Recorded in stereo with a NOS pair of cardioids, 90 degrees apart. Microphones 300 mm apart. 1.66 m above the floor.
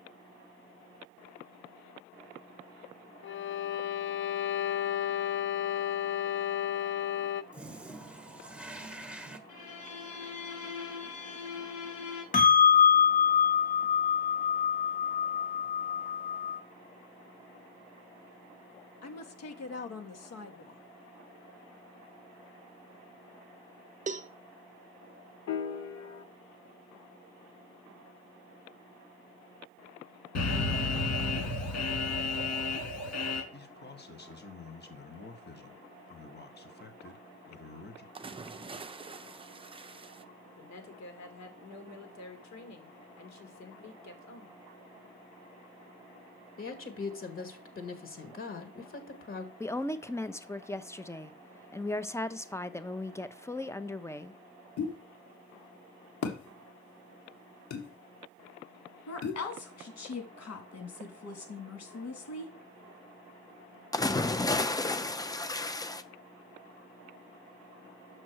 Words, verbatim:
I must take it out on the sidewalk. Processes are known as metamorphism, and the rocks affected are their original. Venetica had had no military training, and she simply kept on. The attributes of this beneficent god reflect the progress. We only commenced work yesterday, and we are satisfied that when we get fully underway. Where else could she have caught them? Said Felicity mercilessly.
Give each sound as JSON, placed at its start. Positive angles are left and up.
{"t": 3.2, "sound": "a violin", "azimuth_deg": 40, "distance_m": 0.5}
{"t": 7.5, "sound": "a toilet flushing", "azimuth_deg": -5, "distance_m": 1.3}
{"t": 9.5, "sound": "a violin", "azimuth_deg": 70, "distance_m": 3.0}
{"t": 12.3, "sound": "a bell", "azimuth_deg": 25, "distance_m": 1.1}
{"t": 19.0, "sound": "a woman speaking", "azimuth_deg": 60, "distance_m": 1.3}
{"t": 24.1, "sound": "a cowbell", "azimuth_deg": -25, "distance_m": 0.6}
{"t": 25.5, "sound": "a piano", "azimuth_deg": 60, "distance_m": 1.0}
{"t": 30.4, "sound": "an alarm", "azimuth_deg": 60, "distance_m": 3.0}
{"t": 33.5, "sound": "a man speaking", "azimuth_deg": 35, "distance_m": 1.6}
{"t": 38.1, "sound": "a splash", "azimuth_deg": -20, "distance_m": 0.6}
{"t": 40.6, "sound": "a woman speaking", "azimuth_deg": 65, "distance_m": 2.0}
{"t": 46.6, "sound": "a woman speaking", "azimuth_deg": 45, "distance_m": 1.7}
{"t": 49.6, "sound": "a woman speaking", "azimuth_deg": 10, "distance_m": 0.7}
{"t": 54.8, "sound": "a pop", "azimuth_deg": 65, "distance_m": 2.0}
{"t": 59.1, "sound": "a woman speaking", "azimuth_deg": 65, "distance_m": 3.0}
{"t": 63.9, "sound": "a splash", "azimuth_deg": 10, "distance_m": 0.6}